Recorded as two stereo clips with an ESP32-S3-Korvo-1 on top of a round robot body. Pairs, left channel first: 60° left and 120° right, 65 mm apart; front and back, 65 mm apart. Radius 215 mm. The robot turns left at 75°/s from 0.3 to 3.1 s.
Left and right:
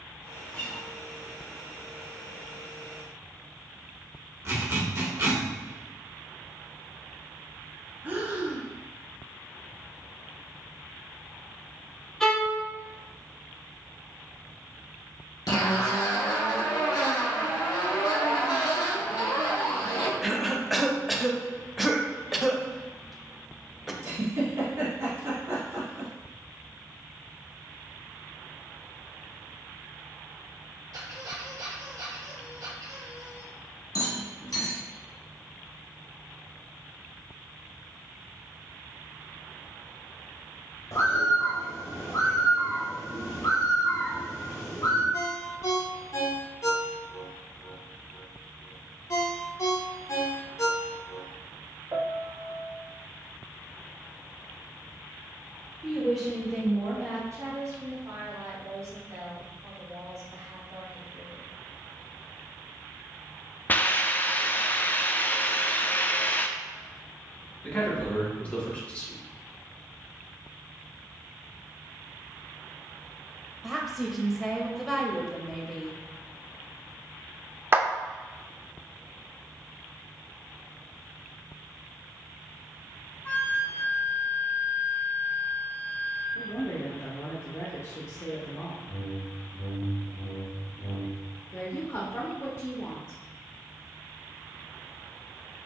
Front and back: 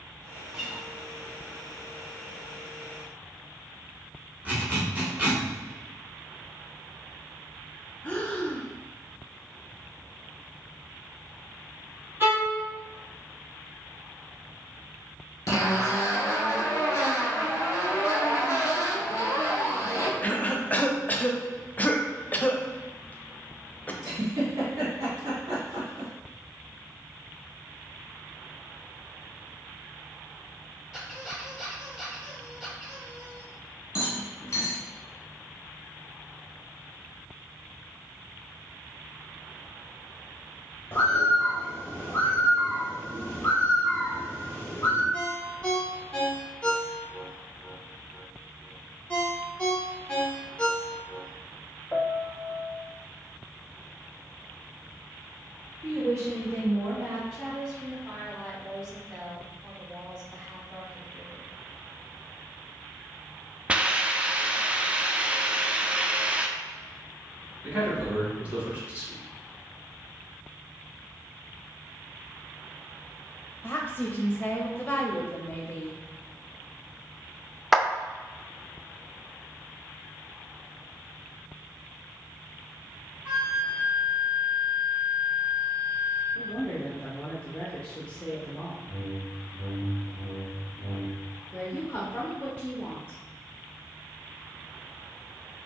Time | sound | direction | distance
0.5 | a guitar | 110° left | 1.2 m
4.5 | a zipper | 130° right | 1.9 m
8.0 | breathing | 65° right | 0.9 m
12.2 | a violin | 135° left | 1.8 m
15.5 | a zipper | 40° left | 1.6 m
20.2 | a cough | 35° right | 0.9 m
24.0 | a giggle | 165° right | 1.8 m
30.9 | a squeak | 100° right | 1.1 m
34.0 | a rattle | 45° left | 1.4 m
40.9 | a bird | 50° left | 1.4 m
45.1 | a ringtone | 70° left | 1.3 m
51.9 | a piano | 80° right | 0.7 m
55.8 | a woman speaking | 150° left | 1.8 m
57.3 | a woman speaking | 110° right | 1.9 m
63.7 | a hiss | 115° left | 0.6 m
67.6 | a man speaking | 120° left | 1.9 m
73.6 | a woman speaking | 35° right | 0.9 m
77.7 | a clap | 90° right | 0.8 m
83.2 | a flute | 115° left | 1.4 m
86.3 | a man speaking | 60° left | 1.0 m
88.8 | a whoosh | 155° right | 1.5 m
91.5 | a woman speaking | 50° left | 1.0 m